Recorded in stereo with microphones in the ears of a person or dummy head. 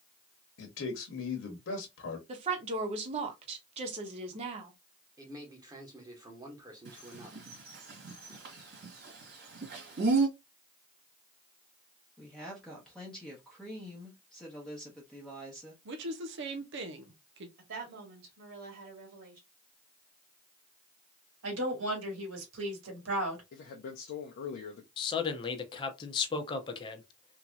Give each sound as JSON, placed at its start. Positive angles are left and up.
{"t": 0.6, "sound": "a man speaking", "side_deg": 75, "distance_m": 1.0}
{"t": 2.3, "sound": "a woman speaking", "side_deg": -35, "distance_m": 1.0}
{"t": 5.2, "sound": "a man speaking", "side_deg": -20, "distance_m": 1.1}
{"t": 6.8, "sound": "a bird", "side_deg": -50, "distance_m": 1.8}
{"t": 12.2, "sound": "a woman speaking", "side_deg": 5, "distance_m": 0.9}
{"t": 15.8, "sound": "a woman speaking", "side_deg": -65, "distance_m": 0.7}
{"t": 17.6, "sound": "a woman speaking", "side_deg": -65, "distance_m": 1.5}
{"t": 21.4, "sound": "a woman speaking", "side_deg": -85, "distance_m": 1.8}
{"t": 23.5, "sound": "a man speaking", "side_deg": 60, "distance_m": 0.5}
{"t": 25.0, "sound": "a man speaking", "side_deg": 25, "distance_m": 0.7}